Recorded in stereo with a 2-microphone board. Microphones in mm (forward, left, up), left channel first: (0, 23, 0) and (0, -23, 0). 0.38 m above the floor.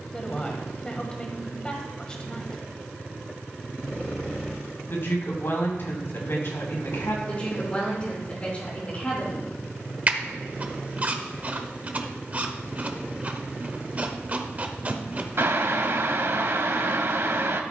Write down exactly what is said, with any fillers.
So do I. So help to make them the best much tonight. The Duke of Wellington's Adventure in the Cabin. The Duke of Wellington's Adventure in the Cabin.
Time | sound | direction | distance
0.1 | a woman speaking | 20° left (ahead or behind) | 1.5 m
4.9 | a woman speaking | 55° left (ahead or behind) | 2.5 m
7.2 | a woman speaking | 25° left (ahead or behind) | 4.5 m
10.1 | a squeak | 30° right (ahead or behind) | 0.8 m
15.4 | boiling | 60° right (ahead or behind) | 0.7 m